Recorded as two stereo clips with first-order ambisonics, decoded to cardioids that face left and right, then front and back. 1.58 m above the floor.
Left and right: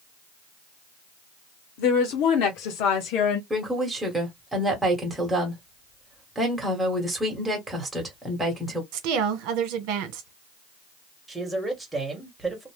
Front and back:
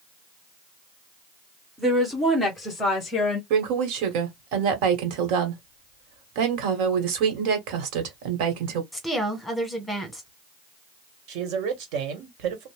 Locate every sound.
1.8 s a woman speaking: 100° left, 1.3 m; by 3.4 s 60° left, 1.3 m
3.5 s a woman speaking: 175° right, 1.1 m
8.9 s a woman speaking: 90° right, 1.0 m
11.3 s a man speaking: 170° right, 1.2 m